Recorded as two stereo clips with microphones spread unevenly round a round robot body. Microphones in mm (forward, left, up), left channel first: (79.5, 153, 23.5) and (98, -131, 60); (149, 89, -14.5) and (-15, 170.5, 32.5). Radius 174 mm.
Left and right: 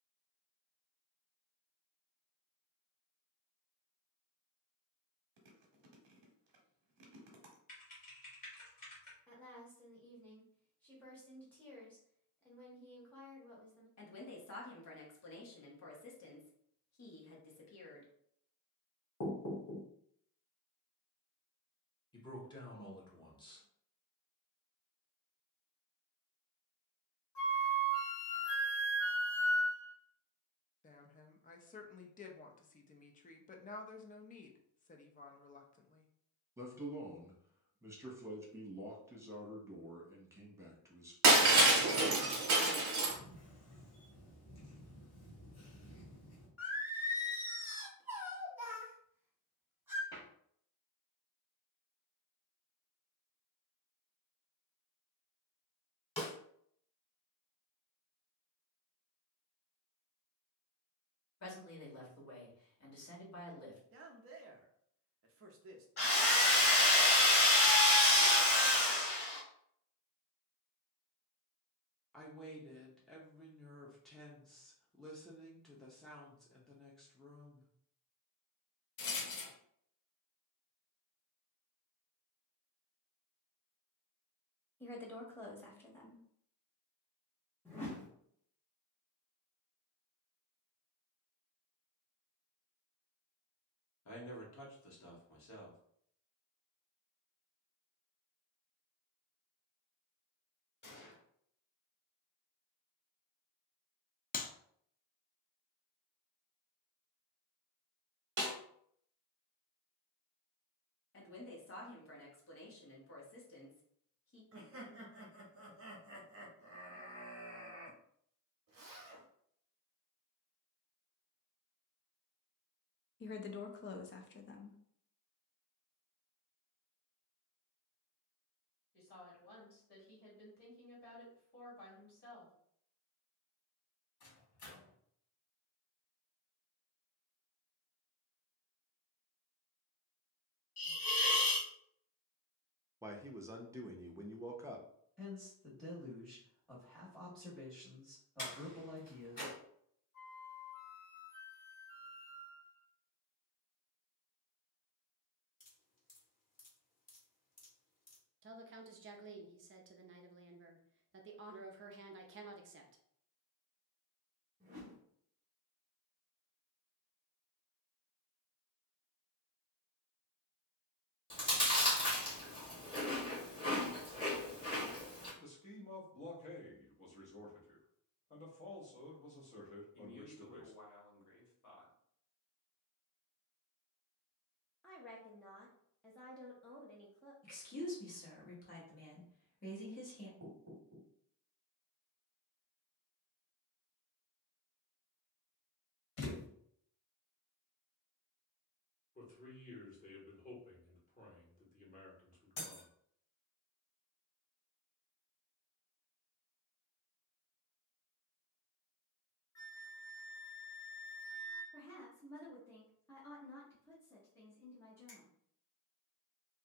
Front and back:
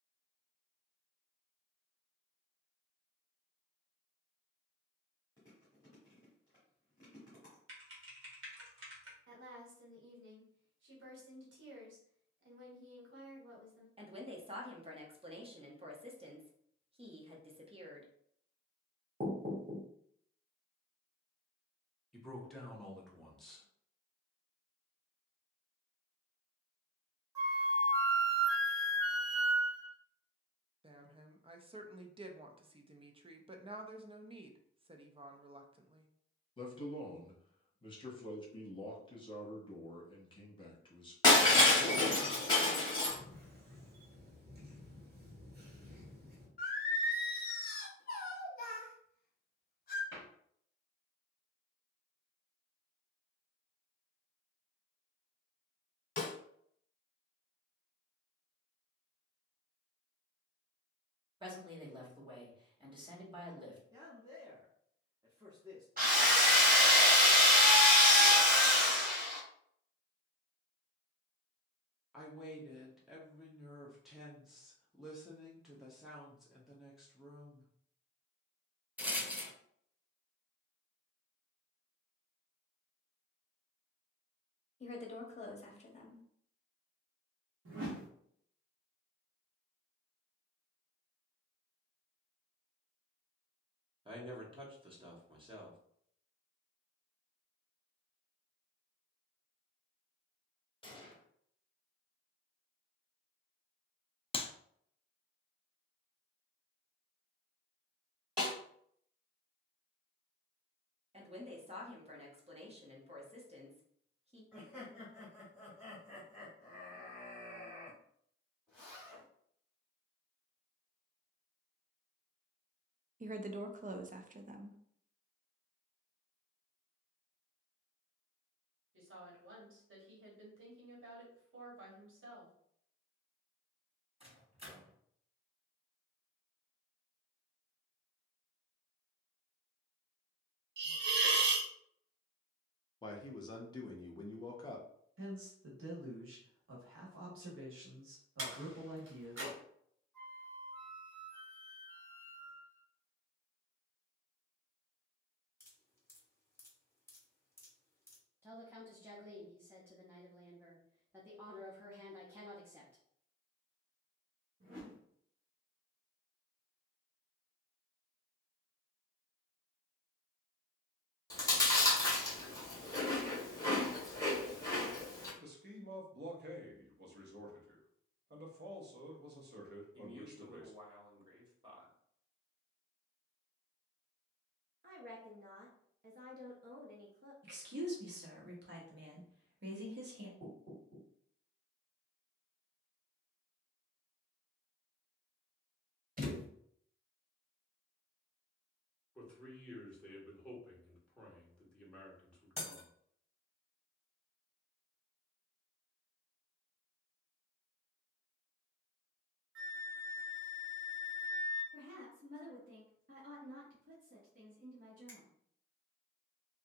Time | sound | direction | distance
5.4 | chewing | 100° right | 0.9 m
7.7 | typing on a keyboard | 155° left | 1.4 m
9.3 | a woman speaking | 170° left | 0.9 m
14.0 | a woman speaking | 85° left | 1.1 m
19.2 | knocking | 105° left | 0.9 m
22.1 | a man speaking | 40° left | 1.2 m
27.4 | a flute | 80° left | 1.7 m
30.8 | a woman speaking | 90° left | 0.5 m
36.6 | a man speaking | straight ahead | 1.2 m
41.2 | breaking glass | 110° right | 0.7 m
43.0 | a camera shutter | 120° left | 1.1 m
46.6 | singing | straight ahead | 1.0 m
50.1 | a cupboard door | 165° left | 1.3 m
56.2 | a snare drum | 20° left | 1.7 m
61.4 | a man speaking | 85° left | 1.7 m
63.9 | a man speaking | 125° right | 0.5 m
66.0 | a drill | 110° left | 1.7 m
72.1 | a woman speaking | 25° left | 0.8 m
79.0 | a rattle | 80° left | 0.8 m
84.8 | a woman speaking | 15° left | 1.2 m
87.7 | a whoosh | 175° left | 0.7 m
94.0 | a man speaking | 85° left | 1.4 m
100.8 | a gunshot | 40° left | 1.6 m
104.3 | a clap | 35° left | 0.6 m
108.4 | a snare drum | 140° right | 0.7 m
111.1 | a woman speaking | 90° left | 1.3 m
114.5 | laughter | 110° right | 1.1 m
118.7 | a zipper | 125° right | 0.7 m
123.2 | a woman speaking | 105° left | 0.5 m
128.9 | a woman speaking | 150° left | 1.5 m
134.2 | a microwave | 90° left | 1.8 m
140.8 | a hiss | 140° left | 0.6 m
143.0 | a man speaking | straight ahead | 0.6 m
145.2 | a man speaking | straight behind | 0.9 m
148.4 | a door slam | 155° left | 1.5 m
150.1 | a flute | 45° left | 1.8 m
155.6 | dripping | 40° left | 1.6 m
158.4 | a woman speaking | 115° right | 0.5 m
164.6 | a whoosh | 145° right | 0.9 m
171.3 | chewing | 30° left | 1.7 m
175.4 | a man speaking | 140° left | 1.0 m
179.9 | a man speaking | 85° left | 1.7 m
184.8 | a woman speaking | 165° left | 0.6 m
187.4 | a woman speaking | 135° left | 1.1 m
190.4 | knocking | 140° right | 0.8 m
196.2 | a thud | 115° left | 1.4 m
199.2 | a man speaking | 45° left | 1.7 m
202.6 | breaking glass | 75° left | 1.9 m
209.6 | a flute | 170° left | 0.7 m
211.7 | a woman speaking | 150° left | 1.1 m
215.1 | a finger snap | 50° left | 1.3 m